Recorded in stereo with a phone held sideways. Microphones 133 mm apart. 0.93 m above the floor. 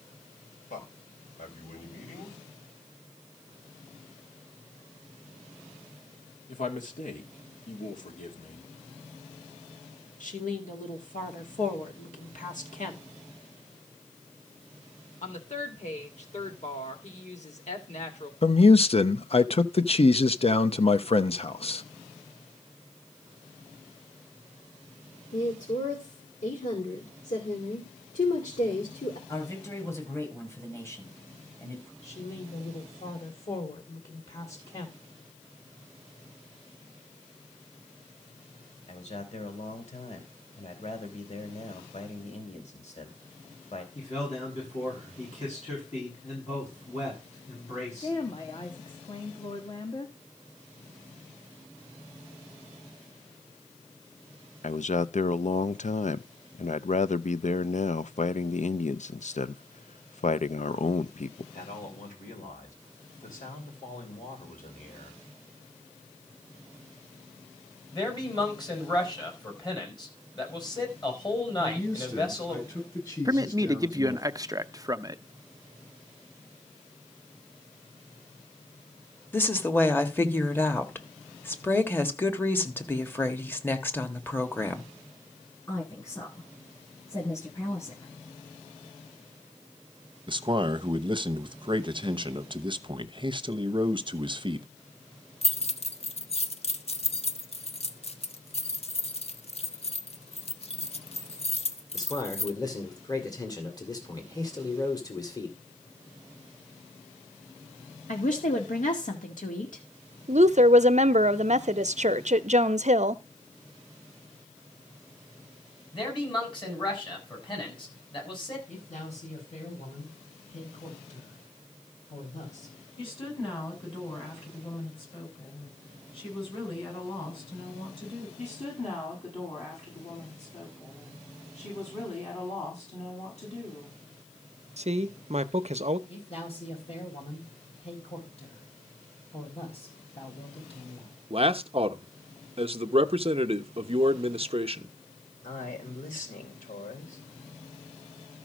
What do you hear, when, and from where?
0.7 s a man speaking: 80° left, 4.5 m
6.5 s a man speaking: 70° left (ahead or behind), 2.5 m
10.2 s a woman speaking: 75° left (ahead or behind), 2.5 m
15.2 s a woman speaking: 60° left (ahead or behind), 2.5 m
18.4 s a man speaking: 50° left (ahead or behind), 0.7 m
25.3 s a woman speaking: 70° left (ahead or behind), 3 m
29.3 s a man speaking: 25° left (ahead or behind), 6.5 m
32.0 s a woman speaking: 55° left (ahead or behind), 2 m
38.9 s a man speaking: 55° left (ahead or behind), 2.5 m
44.0 s a man speaking: 55° left (ahead or behind), 7.5 m
48.0 s a woman speaking: 35° left (ahead or behind), 1.3 m
54.6 s a man speaking: 65° left (ahead or behind), 0.5 m
61.5 s a man speaking: 85° left, 4 m
67.9 s a man speaking: 35° left (ahead or behind), 5 m
71.6 s a man speaking: 25° left (ahead or behind), 8 m
73.2 s a man speaking: 25° right (ahead or behind), 0.6 m
79.3 s a woman speaking: 15° left (ahead or behind), 1.4 m
85.7 s a woman speaking: 20° left (ahead or behind), 10 m
90.3 s a man speaking: 35° right (ahead or behind), 0.8 m
95.4 s keys jangling: 50° left (ahead or behind), 0.9 m
101.9 s a man speaking: 30° left (ahead or behind), 2 m
108.1 s a woman speaking: 75° left (ahead or behind), 2.0 m
110.3 s a woman speaking: 60° right (ahead or behind), 0.7 m
115.9 s a man speaking: 35° left (ahead or behind), 6.5 m
118.7 s a man speaking: 60° left (ahead or behind), 7 m
123.0 s a woman speaking: 40° left (ahead or behind), 7.5 m
128.4 s a woman speaking: 55° left (ahead or behind), 7 m
134.8 s a man speaking: 55° right (ahead or behind), 0.7 m
136.1 s a man speaking: 50° left (ahead or behind), 4 m
141.3 s a man speaking: 45° right (ahead or behind), 0.7 m
145.4 s a man speaking: 85° left, 3.5 m